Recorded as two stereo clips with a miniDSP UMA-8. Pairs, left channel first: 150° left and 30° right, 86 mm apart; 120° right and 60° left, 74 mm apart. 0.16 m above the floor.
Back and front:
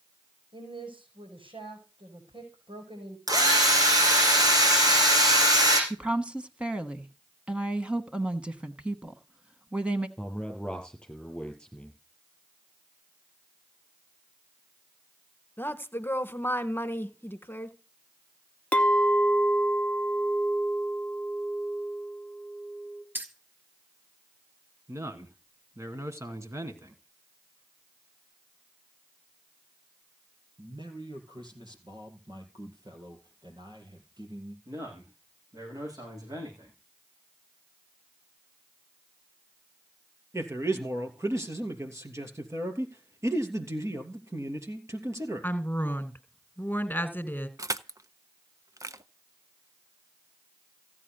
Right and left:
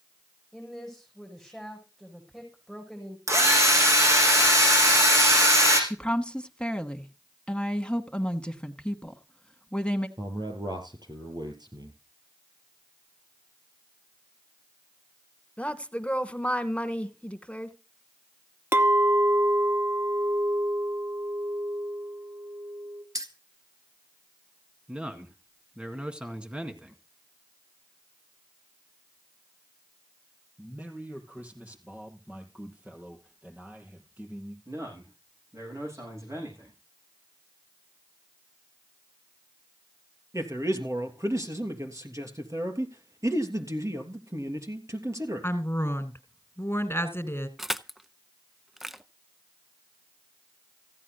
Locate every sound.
0.5 s a woman speaking: 30° right, 8 m
3.3 s a drill: 15° left, 6.5 m
5.9 s a woman speaking: 80° right, 1.2 m
10.2 s a man speaking: 70° left, 5 m
15.6 s a woman speaking: 175° right, 1.2 m
18.7 s a clink: 90° left, 0.7 m
23.1 s keys jangling: 35° left, 1.9 m
24.9 s a man speaking: 5° right, 1.9 m
30.6 s a man speaking: 5° right, 5 m
34.6 s a man speaking: 15° left, 10 m
40.3 s a man speaking: 25° left, 3 m
45.4 s a woman speaking: 150° right, 2 m
47.6 s crushing: 25° right, 0.6 m